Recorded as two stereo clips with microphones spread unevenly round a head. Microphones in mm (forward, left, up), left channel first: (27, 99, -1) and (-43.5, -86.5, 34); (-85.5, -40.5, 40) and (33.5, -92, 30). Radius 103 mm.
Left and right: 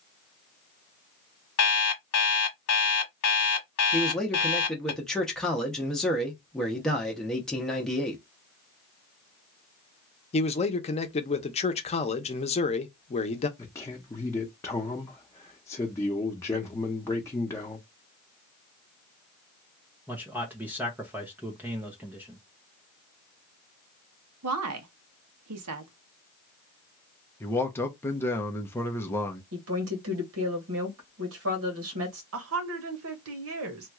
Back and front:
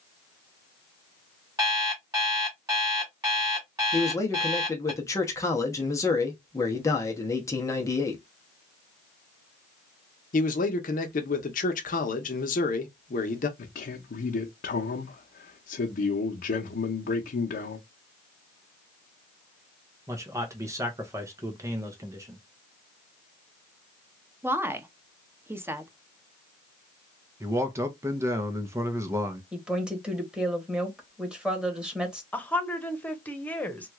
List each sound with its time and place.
1.6 s an alarm clock: 50° left, 1.3 m
3.9 s a man speaking: 125° left, 0.8 m
10.3 s a man speaking: 125° left, 0.7 m
13.6 s a man speaking: 140° left, 0.6 m
20.1 s a man speaking: 20° right, 0.8 m
24.4 s a woman speaking: 95° right, 0.8 m
27.4 s a man speaking: 20° left, 0.7 m
29.5 s a woman speaking: 105° right, 1.5 m
32.3 s a woman speaking: 125° right, 1.0 m